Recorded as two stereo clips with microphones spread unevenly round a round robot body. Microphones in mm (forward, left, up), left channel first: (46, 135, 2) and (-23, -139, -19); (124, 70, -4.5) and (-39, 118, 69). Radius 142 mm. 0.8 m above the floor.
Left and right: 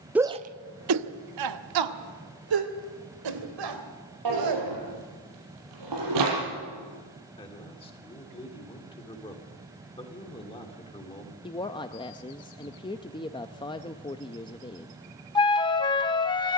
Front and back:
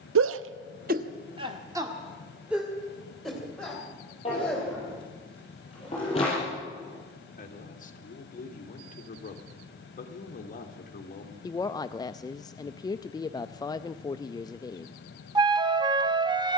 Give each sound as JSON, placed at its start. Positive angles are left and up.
{"t": 0.1, "sound": "a shout", "azimuth_deg": 175, "distance_m": 0.6}
{"t": 4.2, "sound": "a drawer", "azimuth_deg": -85, "distance_m": 7.0}
{"t": 7.4, "sound": "a man speaking", "azimuth_deg": 5, "distance_m": 2.5}
{"t": 11.4, "sound": "a woman speaking", "azimuth_deg": 5, "distance_m": 0.5}
{"t": 15.3, "sound": "a flute", "azimuth_deg": 140, "distance_m": 0.5}